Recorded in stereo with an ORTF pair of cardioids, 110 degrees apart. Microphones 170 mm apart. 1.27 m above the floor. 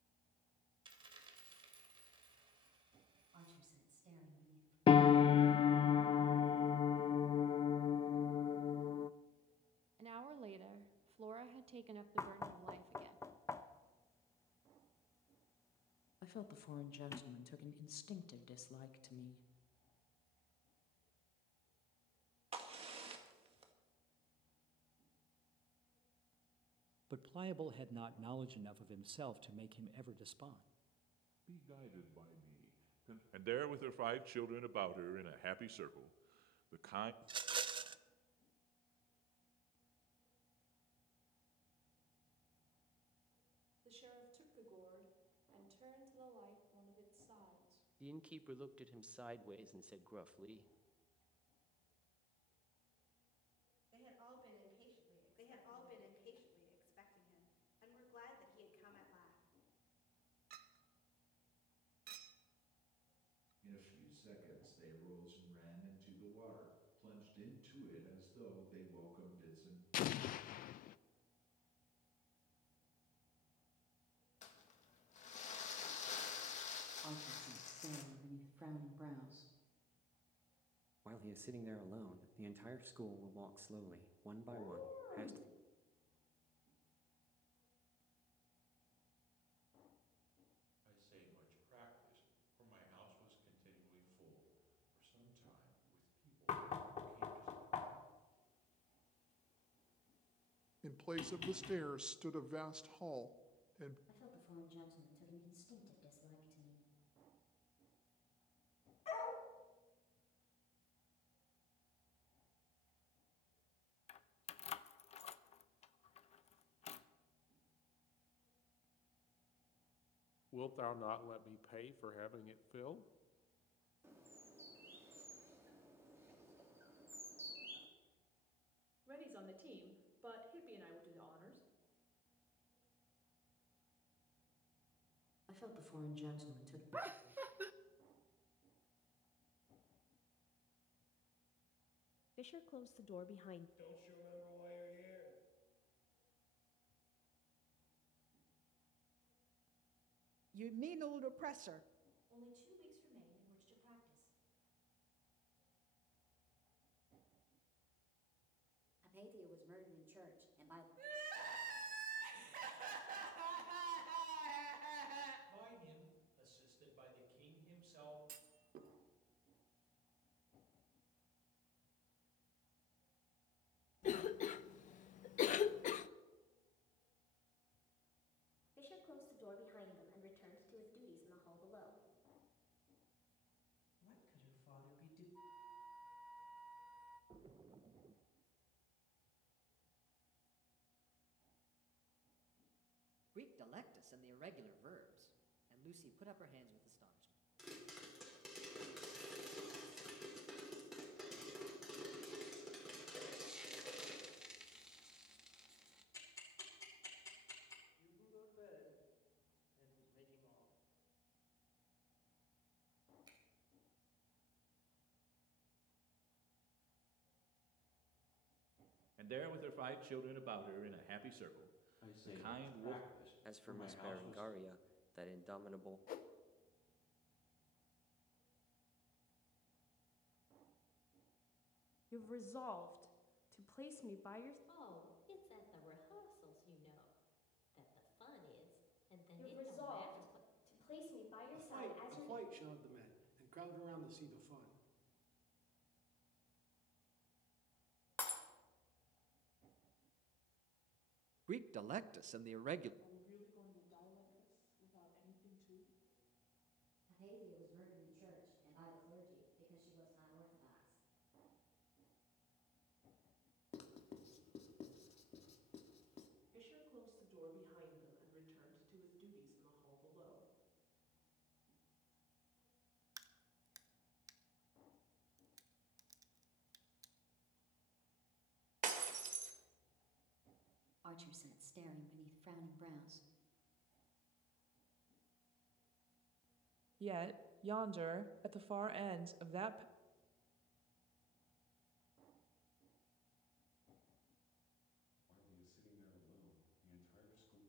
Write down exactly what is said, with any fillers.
Archer sits staring at you. An hour later, Flora had taken up the burden of life again. I felt the foreign gentleman took an instinctive dislike to me. But Pliable had not knowledge enough of himself to make him ever despond. Be guided by me. And there, with her five children about her in a happy circle, the kind... The sheriff took the gourd and turned to the light one of its sides. The innkeeper looked at him sideways and said gruffly, They had all been impatiently, they had all been impatiently expecting him, and were glad that he had come at last. In a few seconds, they rose and ran into the water, plunged into it as though they welcomed its... Archer sits staring beneath frowning brows. While he is sitting there alone, the entire school will walk slowly, one by one, past... I say much practice, for my house was continually full for some time with people who came to... In place of the stairs stood a vast hall, and... I felt the foreign gentleman took an instinctive dislike to me. Wilt thou not let me pay for having it filled? Reddy's on the team, but Hippie and I will do the honors. I felt the foreign gentleman took... Fisher closed the door behind... Don't you remember why you're here? You mean old oppressor. Only two weeks remain in which to practice. Hypatia was murdered in church, and by the... Minion, assisted by the king himself. Fisher closed the door behind them and returned to his duties in the hall below. What could her father be doing? Greek delectus and the irregular verbs. And Lucy put up her hands with astonishment. And there, with her five children about her in a happy circle, I say the kind wolf... As for Miss Berengaria, that indomitable... You've resolved to place me by your... Oh, it's at the rehearsals, you know, that the fun is, and then You've it's resolved to place me by your side as you... A fight, shouted the men, and crowded around to see the fun. Greek delectus and the irregular... Are we really going to die like this without anything to... Hypatia was murdered in church and by the clergy because she was not orthodox. Fisher closed the door behind them and returned to his duties in the hall below. Archer sat staring beneath frowning brows. Yet, yonder, at the far end of that... While he is sitting there alone, the entire school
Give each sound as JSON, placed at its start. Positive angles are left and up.
{"t": 0.8, "sound": "a dropped coin", "azimuth_deg": -30, "distance_m": 2.5}
{"t": 3.3, "sound": "a woman speaking", "azimuth_deg": -50, "distance_m": 7.0}
{"t": 4.9, "sound": "a piano", "azimuth_deg": 30, "distance_m": 0.5}
{"t": 10.0, "sound": "a woman speaking", "azimuth_deg": -35, "distance_m": 1.1}
{"t": 12.2, "sound": "knocking", "azimuth_deg": 15, "distance_m": 0.8}
{"t": 16.2, "sound": "a woman speaking", "azimuth_deg": 65, "distance_m": 1.7}
{"t": 22.5, "sound": "a crack", "azimuth_deg": -35, "distance_m": 2.0}
{"t": 27.1, "sound": "a man speaking", "azimuth_deg": -30, "distance_m": 0.6}
{"t": 31.5, "sound": "a man speaking", "azimuth_deg": -35, "distance_m": 1.3}
{"t": 33.3, "sound": "a man speaking", "azimuth_deg": -65, "distance_m": 0.7}
{"t": 37.2, "sound": "a rattle", "azimuth_deg": -30, "distance_m": 0.6}
{"t": 43.9, "sound": "a woman speaking", "azimuth_deg": -35, "distance_m": 3.5}
{"t": 48.0, "sound": "a woman speaking", "azimuth_deg": -5, "distance_m": 0.9}
{"t": 53.9, "sound": "a woman speaking", "azimuth_deg": -30, "distance_m": 6.5}
{"t": 55.4, "sound": "a woman speaking", "azimuth_deg": 60, "distance_m": 4.5}
{"t": 60.5, "sound": "a clink", "azimuth_deg": -65, "distance_m": 0.9}
{"t": 63.6, "sound": "a man speaking", "azimuth_deg": -60, "distance_m": 9.0}
{"t": 69.9, "sound": "an explosion", "azimuth_deg": 60, "distance_m": 0.5}
{"t": 74.4, "sound": "crumpling", "azimuth_deg": 45, "distance_m": 2.0}
{"t": 77.0, "sound": "a woman speaking", "azimuth_deg": -10, "distance_m": 2.0}
{"t": 81.0, "sound": "a man speaking", "azimuth_deg": -15, "distance_m": 1.1}
{"t": 84.5, "sound": "a cat meowing", "azimuth_deg": 45, "distance_m": 3.5}
{"t": 90.8, "sound": "a man speaking", "azimuth_deg": -55, "distance_m": 5.5}
{"t": 96.5, "sound": "knocking", "azimuth_deg": 45, "distance_m": 2.0}
{"t": 100.8, "sound": "a woman speaking", "azimuth_deg": -5, "distance_m": 0.9}
{"t": 104.1, "sound": "a woman speaking", "azimuth_deg": 70, "distance_m": 6.0}
{"t": 109.0, "sound": "a dog barking", "azimuth_deg": 40, "distance_m": 5.0}
{"t": 114.1, "sound": "keys jangling", "azimuth_deg": 40, "distance_m": 0.7}
{"t": 120.5, "sound": "a man speaking", "azimuth_deg": 40, "distance_m": 0.7}
{"t": 124.0, "sound": "a bird", "azimuth_deg": -15, "distance_m": 3.0}
{"t": 129.1, "sound": "a woman speaking", "azimuth_deg": -10, "distance_m": 3.5}
{"t": 135.5, "sound": "a woman speaking", "azimuth_deg": 0, "distance_m": 4.5}
{"t": 136.9, "sound": "laughter", "azimuth_deg": -10, "distance_m": 0.8}
{"t": 142.4, "sound": "a woman speaking", "azimuth_deg": 40, "distance_m": 0.6}
{"t": 143.8, "sound": "a man speaking", "azimuth_deg": 65, "distance_m": 4.5}
{"t": 150.5, "sound": "a woman speaking", "azimuth_deg": -50, "distance_m": 0.7}
{"t": 152.3, "sound": "a woman speaking", "azimuth_deg": -45, "distance_m": 7.0}
{"t": 159.0, "sound": "a woman speaking", "azimuth_deg": -10, "distance_m": 3.0}
{"t": 161.0, "sound": "crying", "azimuth_deg": -55, "distance_m": 2.5}
{"t": 165.5, "sound": "a man speaking", "azimuth_deg": -60, "distance_m": 7.0}
{"t": 168.3, "sound": "a clunk", "azimuth_deg": -60, "distance_m": 1.2}
{"t": 174.0, "sound": "a cough", "azimuth_deg": 50, "distance_m": 0.7}
{"t": 178.8, "sound": "a woman speaking", "azimuth_deg": 15, "distance_m": 4.0}
{"t": 184.0, "sound": "a woman speaking", "azimuth_deg": 70, "distance_m": 7.0}
{"t": 185.3, "sound": "a flute", "azimuth_deg": 0, "distance_m": 1.7}
{"t": 187.3, "sound": "a splash", "azimuth_deg": -25, "distance_m": 0.7}
{"t": 193.3, "sound": "a man speaking", "azimuth_deg": -45, "distance_m": 1.5}
{"t": 197.6, "sound": "a pop", "azimuth_deg": 0, "distance_m": 5.0}
{"t": 203.4, "sound": "frying", "azimuth_deg": -5, "distance_m": 2.0}
{"t": 206.1, "sound": "ticking", "azimuth_deg": 20, "distance_m": 5.0}
{"t": 208.0, "sound": "a woman speaking", "azimuth_deg": 70, "distance_m": 6.5}
{"t": 213.3, "sound": "a finger snap", "azimuth_deg": -25, "distance_m": 4.0}
{"t": 219.2, "sound": "a man speaking", "azimuth_deg": -55, "distance_m": 1.2}
{"t": 222.0, "sound": "a man speaking", "azimuth_deg": 35, "distance_m": 3.0}
{"t": 223.4, "sound": "a man speaking", "azimuth_deg": -5, "distance_m": 1.1}
{"t": 226.1, "sound": "a whoosh", "azimuth_deg": 60, "distance_m": 0.9}
{"t": 232.1, "sound": "a woman speaking", "azimuth_deg": 15, "distance_m": 1.3}
{"t": 234.7, "sound": "a woman speaking", "azimuth_deg": 35, "distance_m": 4.0}
{"t": 239.4, "sound": "a woman speaking", "azimuth_deg": 45, "distance_m": 4.5}
{"t": 241.5, "sound": "a man speaking", "azimuth_deg": -55, "distance_m": 2.5}
{"t": 248.2, "sound": "breaking glass", "azimuth_deg": 10, "distance_m": 3.0}
{"t": 251.5, "sound": "a man speaking", "azimuth_deg": -45, "distance_m": 0.7}
{"t": 253.0, "sound": "a woman speaking", "azimuth_deg": 60, "distance_m": 3.5}
{"t": 257.1, "sound": "a woman speaking", "azimuth_deg": -60, "distance_m": 8.0}
{"t": 263.7, "sound": "writing", "azimuth_deg": 40, "distance_m": 1.7}
{"t": 266.5, "sound": "a woman speaking", "azimuth_deg": -40, "distance_m": 9.5}
{"t": 273.2, "sound": "a crack", "azimuth_deg": -20, "distance_m": 0.9}
{"t": 278.8, "sound": "breaking glass", "azimuth_deg": -50, "distance_m": 2.5}
{"t": 281.0, "sound": "a woman speaking", "azimuth_deg": -35, "distance_m": 2.0}
{"t": 287.0, "sound": "a woman speaking", "azimuth_deg": -35, "distance_m": 1.0}
{"t": 295.3, "sound": "a man speaking", "azimuth_deg": 50, "distance_m": 5.5}